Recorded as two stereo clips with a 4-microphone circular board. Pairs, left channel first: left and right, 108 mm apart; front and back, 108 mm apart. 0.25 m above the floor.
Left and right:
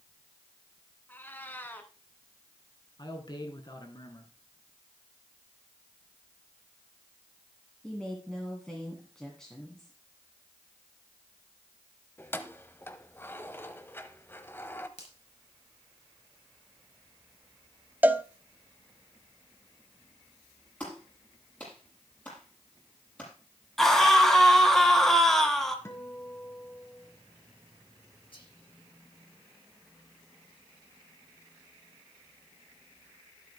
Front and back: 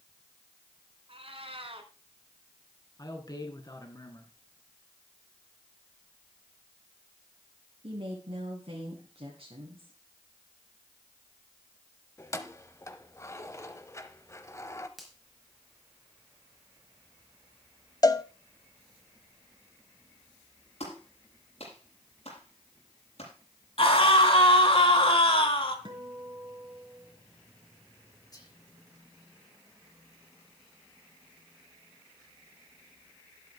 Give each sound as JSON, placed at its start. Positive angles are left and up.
{"t": 1.1, "sound": "a cat meowing", "azimuth_deg": 160, "distance_m": 1.5}
{"t": 3.0, "sound": "a man speaking", "azimuth_deg": 50, "distance_m": 3.0}
{"t": 7.8, "sound": "a woman speaking", "azimuth_deg": 175, "distance_m": 2.5}
{"t": 12.2, "sound": "keys jangling", "azimuth_deg": 40, "distance_m": 0.8}
{"t": 15.0, "sound": "a finger snap", "azimuth_deg": 90, "distance_m": 3.5}
{"t": 18.0, "sound": "a cowbell", "azimuth_deg": -25, "distance_m": 0.6}
{"t": 20.8, "sound": "a clap", "azimuth_deg": 15, "distance_m": 6.0}
{"t": 23.8, "sound": "a scream", "azimuth_deg": 5, "distance_m": 3.0}
{"t": 25.9, "sound": "a guitar", "azimuth_deg": 150, "distance_m": 2.5}
{"t": 28.3, "sound": "whispering", "azimuth_deg": 50, "distance_m": 3.5}